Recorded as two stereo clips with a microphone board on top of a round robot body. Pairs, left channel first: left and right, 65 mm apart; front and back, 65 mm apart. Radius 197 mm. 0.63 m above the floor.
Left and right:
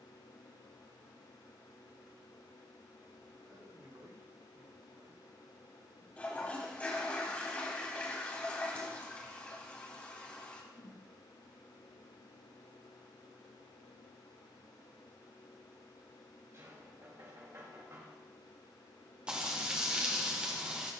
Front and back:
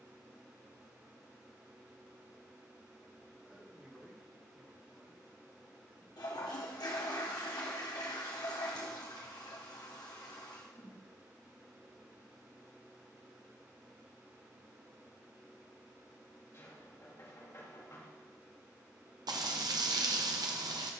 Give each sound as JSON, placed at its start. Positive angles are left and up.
{"t": 3.5, "sound": "a man speaking", "azimuth_deg": -105, "distance_m": 4.0}
{"t": 6.2, "sound": "a toilet flushing", "azimuth_deg": 20, "distance_m": 1.8}
{"t": 10.7, "sound": "a whoosh", "azimuth_deg": 45, "distance_m": 6.0}
{"t": 16.5, "sound": "knocking", "azimuth_deg": -45, "distance_m": 3.5}
{"t": 19.3, "sound": "frying", "azimuth_deg": -165, "distance_m": 1.2}